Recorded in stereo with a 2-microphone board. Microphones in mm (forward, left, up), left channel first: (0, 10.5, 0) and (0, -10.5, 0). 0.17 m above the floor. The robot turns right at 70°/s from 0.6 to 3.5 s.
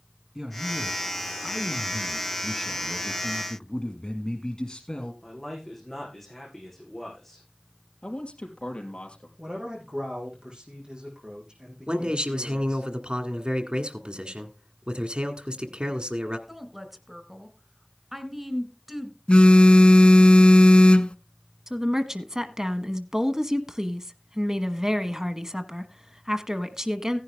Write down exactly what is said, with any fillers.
Yeah, no, I agree, Michelle, that the traffic would have been maybe dispelled. My life is not as happy as it was. I once took part in Moscow. Whatever had growled perceived his approach and One day she was hanging over the pond in a very graceful position, with her tail twisted carelessly around. Don't let's burgle. I mean, do. So the merchant sat down as bold as you please and made a very hearty supper, after which he again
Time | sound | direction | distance
0.3 | a man speaking | 145° right | 1.4 m
5.2 | a man speaking | 15° left (ahead or behind) | 9 m
8.0 | a man speaking | 55° left (ahead or behind) | 4 m
9.4 | a man speaking | 35° right (ahead or behind) | 8 m
11.9 | a man speaking | 50° right (ahead or behind) | 1.7 m
16.5 | a woman speaking | 15° right (ahead or behind) | 1.4 m
19.3 | a phone buzzing | 55° left (ahead or behind) | 0.6 m
21.7 | a woman speaking | 25° right (ahead or behind) | 1.1 m